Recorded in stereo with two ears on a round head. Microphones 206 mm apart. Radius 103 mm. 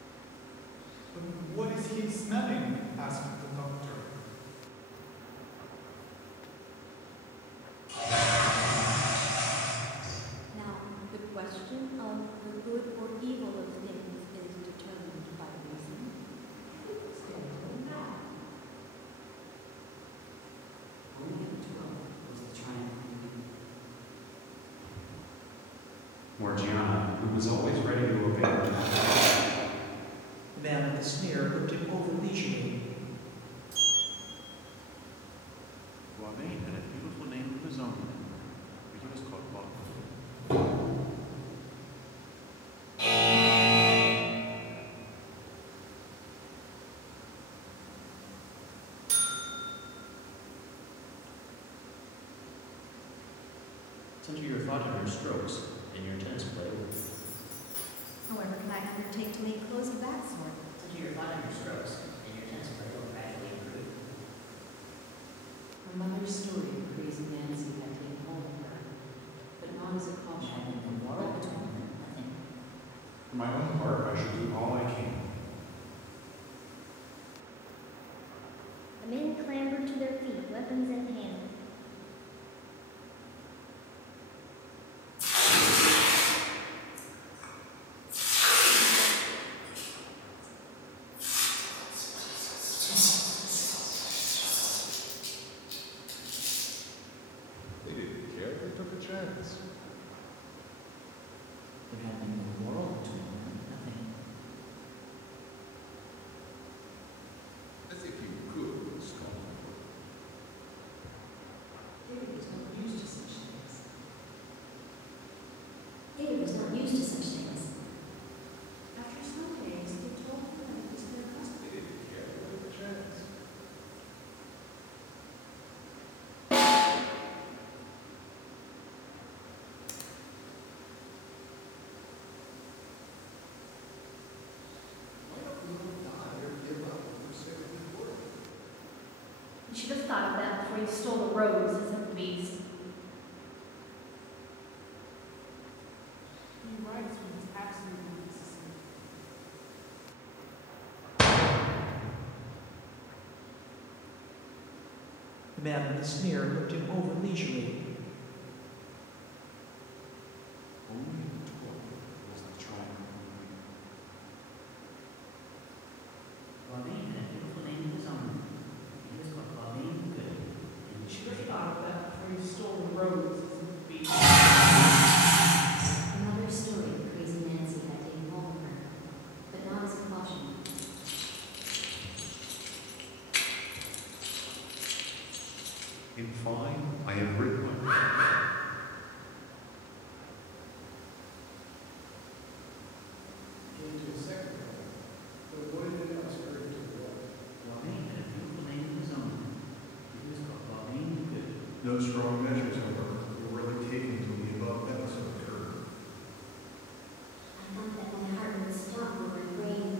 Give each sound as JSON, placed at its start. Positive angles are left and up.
{"t": 1.1, "sound": "a man speaking", "side_deg": 0, "distance_m": 1.6}
{"t": 7.9, "sound": "a toilet flushing", "side_deg": 70, "distance_m": 1.6}
{"t": 10.5, "sound": "a woman speaking", "side_deg": -20, "distance_m": 0.8}
{"t": 16.5, "sound": "a woman speaking", "side_deg": 70, "distance_m": 2.5}
{"t": 21.1, "sound": "a man speaking", "side_deg": -70, "distance_m": 2.5}
{"t": 26.4, "sound": "a man speaking", "side_deg": 45, "distance_m": 1.4}
{"t": 28.4, "sound": "a drawer", "side_deg": -30, "distance_m": 0.6}
{"t": 30.6, "sound": "a man speaking", "side_deg": -40, "distance_m": 0.9}
{"t": 33.7, "sound": "a sliding door", "side_deg": -90, "distance_m": 2.0}
{"t": 36.2, "sound": "a man speaking", "side_deg": 5, "distance_m": 0.7}
{"t": 39.7, "sound": "a doorbell", "side_deg": -30, "distance_m": 2.0}
{"t": 43.0, "sound": "a buzzer", "side_deg": 20, "distance_m": 2.0}
{"t": 49.1, "sound": "a buzzer", "side_deg": -30, "distance_m": 1.3}
{"t": 54.2, "sound": "a man speaking", "side_deg": 30, "distance_m": 0.8}
{"t": 56.9, "sound": "keys jangling", "side_deg": 85, "distance_m": 1.7}
{"t": 58.3, "sound": "a woman speaking", "side_deg": 55, "distance_m": 0.7}
{"t": 60.8, "sound": "a man speaking", "side_deg": 5, "distance_m": 2.0}
{"t": 65.8, "sound": "a woman speaking", "side_deg": -15, "distance_m": 1.2}
{"t": 70.4, "sound": "a man speaking", "side_deg": 15, "distance_m": 0.9}
{"t": 73.3, "sound": "a man speaking", "side_deg": -10, "distance_m": 1.0}
{"t": 79.0, "sound": "a woman speaking", "side_deg": 0, "distance_m": 0.5}
{"t": 85.2, "sound": "tearing paper", "side_deg": 60, "distance_m": 1.1}
{"t": 91.6, "sound": "whispering", "side_deg": 10, "distance_m": 1.8}
{"t": 93.9, "sound": "crumpling", "side_deg": 80, "distance_m": 2.0}
{"t": 97.8, "sound": "a man speaking", "side_deg": 15, "distance_m": 0.5}
{"t": 101.9, "sound": "a man speaking", "side_deg": -35, "distance_m": 0.6}
{"t": 107.9, "sound": "a man speaking", "side_deg": 50, "distance_m": 0.9}
{"t": 112.1, "sound": "a woman speaking", "side_deg": 60, "distance_m": 2.0}
{"t": 116.2, "sound": "a woman speaking", "side_deg": 35, "distance_m": 1.7}
{"t": 119.0, "sound": "a woman speaking", "side_deg": -40, "distance_m": 1.3}
{"t": 121.6, "sound": "a man speaking", "side_deg": 40, "distance_m": 1.7}
{"t": 126.5, "sound": "a snare drum", "side_deg": 5, "distance_m": 1.0}
{"t": 129.9, "sound": "a finger snap", "side_deg": 20, "distance_m": 0.5}
{"t": 135.3, "sound": "a man speaking", "side_deg": 25, "distance_m": 1.0}
{"t": 139.7, "sound": "a woman speaking", "side_deg": 0, "distance_m": 1.7}
{"t": 146.6, "sound": "a woman speaking", "side_deg": 15, "distance_m": 0.8}
{"t": 151.2, "sound": "a gunshot", "side_deg": 5, "distance_m": 0.7}
{"t": 155.6, "sound": "a man speaking", "side_deg": 0, "distance_m": 0.5}
{"t": 160.9, "sound": "a man speaking", "side_deg": 40, "distance_m": 0.7}
{"t": 166.7, "sound": "a man speaking", "side_deg": 10, "distance_m": 1.2}
{"t": 171.0, "sound": "a woman speaking", "side_deg": 30, "distance_m": 1.3}
{"t": 174.0, "sound": "a toilet flushing", "side_deg": -75, "distance_m": 2.0}
{"t": 176.1, "sound": "a woman speaking", "side_deg": -15, "distance_m": 1.8}
{"t": 180.7, "sound": "keys jangling", "side_deg": 50, "distance_m": 0.6}
{"t": 186.2, "sound": "a man speaking", "side_deg": 50, "distance_m": 0.8}
{"t": 187.8, "sound": "a bird", "side_deg": 70, "distance_m": 1.5}
{"t": 193.7, "sound": "a man speaking", "side_deg": -20, "distance_m": 1.7}
{"t": 197.6, "sound": "a man speaking", "side_deg": 40, "distance_m": 0.6}
{"t": 201.8, "sound": "a man speaking", "side_deg": 45, "distance_m": 1.2}
{"t": 207.6, "sound": "a woman speaking", "side_deg": 15, "distance_m": 1.5}